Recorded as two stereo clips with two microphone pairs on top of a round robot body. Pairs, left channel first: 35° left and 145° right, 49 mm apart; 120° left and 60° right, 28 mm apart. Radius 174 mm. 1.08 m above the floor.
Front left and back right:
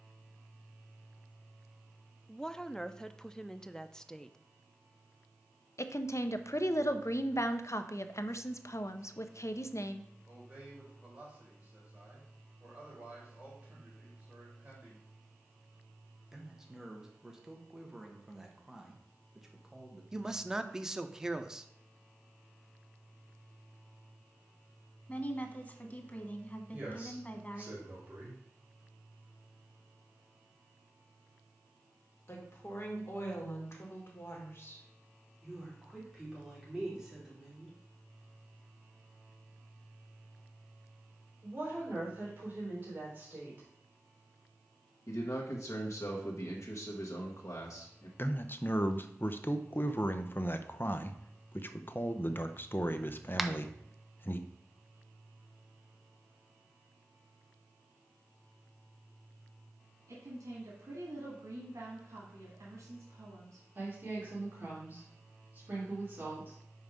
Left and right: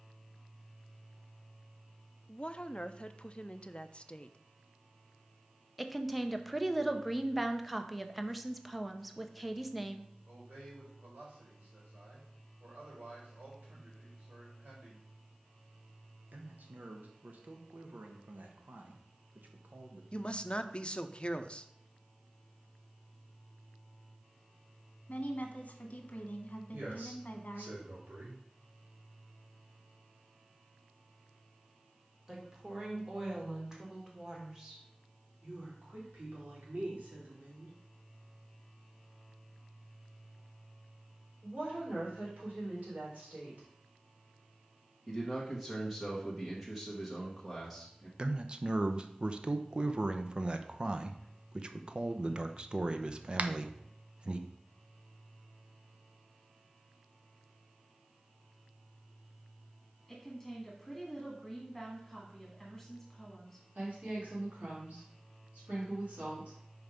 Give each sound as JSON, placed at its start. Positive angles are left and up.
{"t": 2.3, "sound": "a woman speaking", "azimuth_deg": 90, "distance_m": 0.6}
{"t": 5.8, "sound": "a woman speaking", "azimuth_deg": 25, "distance_m": 0.7}
{"t": 10.3, "sound": "a man speaking", "azimuth_deg": -75, "distance_m": 4.0}
{"t": 16.3, "sound": "a man speaking", "azimuth_deg": -60, "distance_m": 1.3}
{"t": 20.1, "sound": "a man speaking", "azimuth_deg": 120, "distance_m": 0.7}
{"t": 25.1, "sound": "a woman speaking", "azimuth_deg": 90, "distance_m": 1.2}
{"t": 26.7, "sound": "a man speaking", "azimuth_deg": -80, "distance_m": 3.0}
{"t": 32.3, "sound": "a woman speaking", "azimuth_deg": 10, "distance_m": 2.5}
{"t": 35.4, "sound": "a woman speaking", "azimuth_deg": -60, "distance_m": 3.5}
{"t": 41.4, "sound": "a woman speaking", "azimuth_deg": -90, "distance_m": 4.0}
{"t": 45.1, "sound": "a man speaking", "azimuth_deg": 20, "distance_m": 1.5}
{"t": 48.2, "sound": "a man speaking", "azimuth_deg": -5, "distance_m": 0.7}
{"t": 53.4, "sound": "a finger snap", "azimuth_deg": -40, "distance_m": 0.8}
{"t": 60.1, "sound": "a woman speaking", "azimuth_deg": -155, "distance_m": 2.0}
{"t": 63.8, "sound": "a woman speaking", "azimuth_deg": -95, "distance_m": 4.0}